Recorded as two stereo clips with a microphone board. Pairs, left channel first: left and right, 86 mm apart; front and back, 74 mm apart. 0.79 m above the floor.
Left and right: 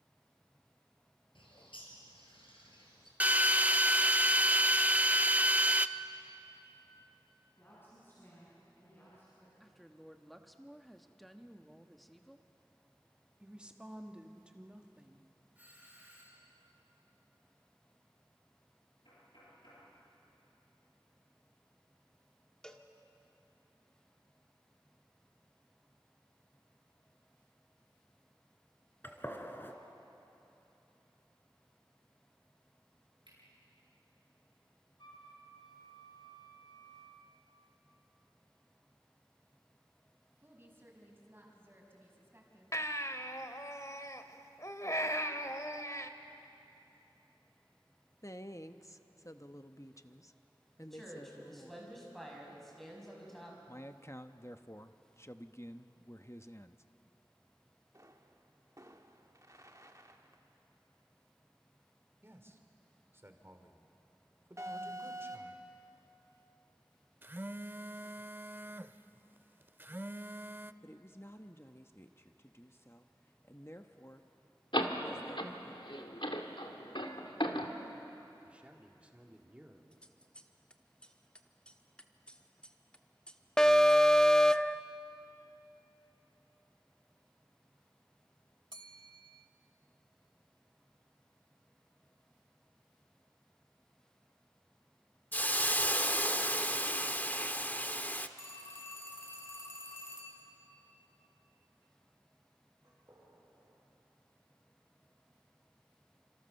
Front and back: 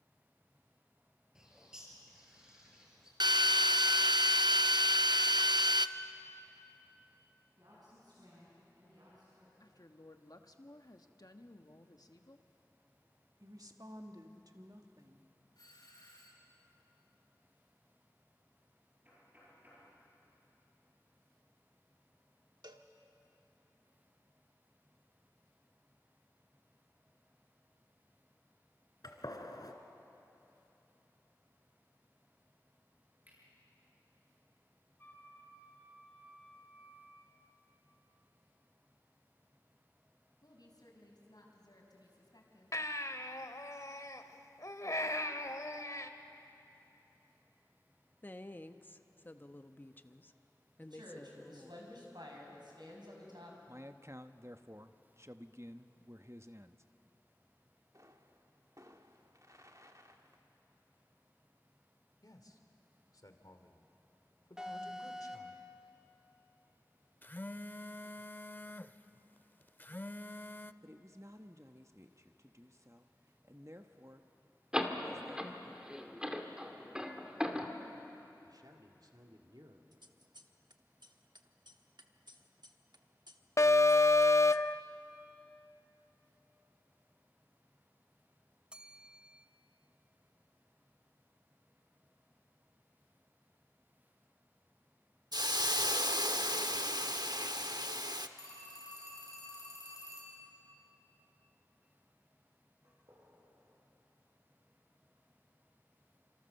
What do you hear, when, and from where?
1.4 s a bird: 100° left, 4.5 m
3.2 s a drill: 160° right, 0.6 m
7.6 s a woman speaking: 155° left, 6.5 m
9.6 s a woman speaking: straight ahead, 1.3 m
13.4 s a woman speaking: 165° right, 1.6 m
15.6 s a doorbell: 20° right, 4.5 m
19.1 s knocking: 115° left, 9.5 m
22.6 s a cowbell: 170° left, 1.3 m
29.0 s a gunshot: 25° left, 1.9 m
33.3 s cutlery clinking: 115° right, 8.5 m
35.0 s a flute: 60° left, 9.5 m
40.4 s a woman speaking: 25° right, 5 m
42.7 s a baby crying: 40° left, 1.2 m
48.2 s a woman speaking: 55° left, 0.9 m
50.8 s a woman speaking: straight behind, 6 m
53.7 s a man speaking: 140° left, 0.8 m
57.9 s a pop: 140° right, 1.4 m
62.2 s a man speaking: 30° right, 2 m
64.6 s an alarm: 105° right, 1.6 m
67.2 s a phone buzzing: 45° right, 0.5 m
70.8 s a woman speaking: 145° left, 0.9 m
74.7 s a door slam: 105° left, 1.8 m
78.4 s a man speaking: 165° right, 2.0 m
79.9 s scissors: 170° left, 1.1 m
83.6 s an alarm: 10° left, 0.5 m
88.7 s a bell: 105° right, 1.0 m
95.3 s a hiss: 160° left, 0.9 m
98.4 s a phone ringing: 30° left, 4.5 m
102.8 s a gunshot: 145° right, 8.5 m